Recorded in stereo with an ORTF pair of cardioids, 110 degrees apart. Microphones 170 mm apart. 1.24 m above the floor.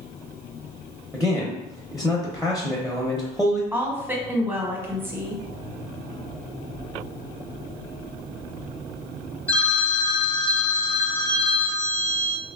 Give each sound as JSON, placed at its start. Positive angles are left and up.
{"t": 1.1, "sound": "a man speaking", "azimuth_deg": -5, "distance_m": 0.6}
{"t": 3.7, "sound": "a woman speaking", "azimuth_deg": -15, "distance_m": 0.8}
{"t": 9.5, "sound": "a phone ringing", "azimuth_deg": 10, "distance_m": 0.5}